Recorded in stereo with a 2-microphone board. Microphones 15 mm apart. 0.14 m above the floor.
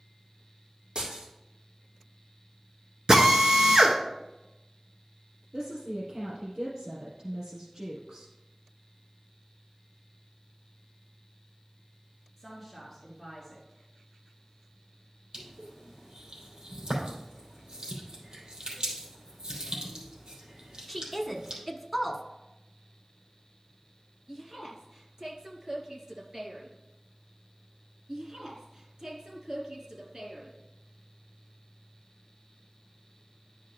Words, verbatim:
This is the account he gives of it to Missus Jukes. Some shops advise it. She isn't. It's false. Yes. Take some cookies to the ferry. Yes. Take some cookies to the ferry.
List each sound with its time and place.
0.9 s breaking glass: 80° right, 2.5 m
3.1 s a drill: 50° right (ahead or behind), 1.3 m
5.5 s a woman speaking: 40° right (ahead or behind), 3 m
12.4 s a woman speaking: 15° right (ahead or behind), 2.0 m
15.3 s crushing: 60° right (ahead or behind), 3 m
20.9 s a woman speaking: 10° right (ahead or behind), 1.2 m
24.3 s a woman speaking: 45° right (ahead or behind), 2.5 m
28.1 s a woman speaking: 45° right (ahead or behind), 3.5 m